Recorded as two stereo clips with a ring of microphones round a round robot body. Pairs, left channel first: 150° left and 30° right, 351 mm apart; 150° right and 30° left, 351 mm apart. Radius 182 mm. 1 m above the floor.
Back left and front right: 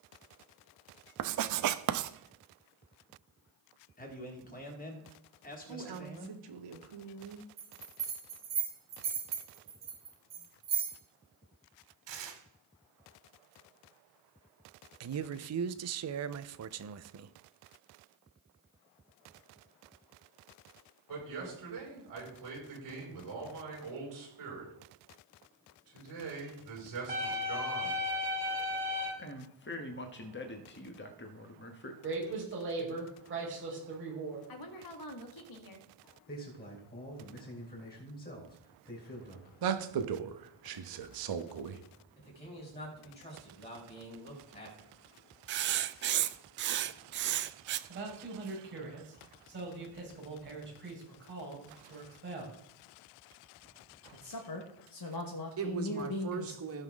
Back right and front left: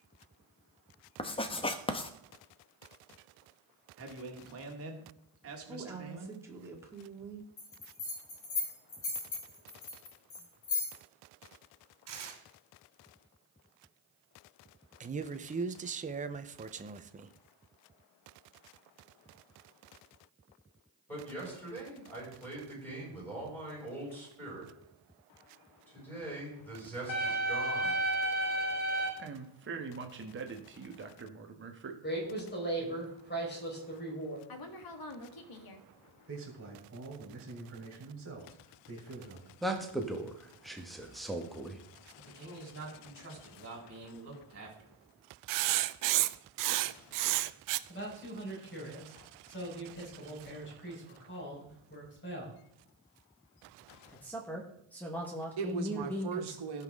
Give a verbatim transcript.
Have you any plan then? Asked Mister Damon. Julia, please. And you've refused to share my fortune with me. But yesterday, I played the game with all my old spirit. Today, the zest is gone. I am very much indebted to you, Doctor Mortimer, for... Great was the labor, priceless the reward. I wonder how long they'll keep me here. They supplied all the missing information themselves. They filled it up. That's the door, she said sulkily. The king is not to be trusted without being looked after. About two hundred curious, so the Episcopal parish priests were called, were expelled. At supper, Sir Launcelot... It was my first glimpse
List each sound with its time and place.
1.2 s writing: 75° right, 0.6 m
4.0 s a man speaking: 85° left, 2 m
5.7 s a woman speaking: 55° right, 2 m
7.6 s a bell: 95° right, 4 m
12.1 s tearing paper: 15° right, 2 m
15.0 s a man speaking: 30° right, 0.8 m
21.1 s a man speaking: 65° right, 6.5 m
27.1 s a violin: 100° right, 6 m
29.2 s a man speaking: 90° left, 1.3 m
32.0 s a woman speaking: 90° right, 5 m
34.5 s a woman speaking: straight behind, 1.9 m
36.3 s a man speaking: 85° left, 4 m
39.6 s a man speaking: 60° right, 1.0 m
42.2 s a man speaking: 85° left, 4.5 m
45.5 s writing: 25° left, 0.6 m
47.9 s a man speaking: 90° right, 5 m
54.1 s a man speaking: 125° left, 1.4 m
55.6 s a woman speaking: 20° left, 1.7 m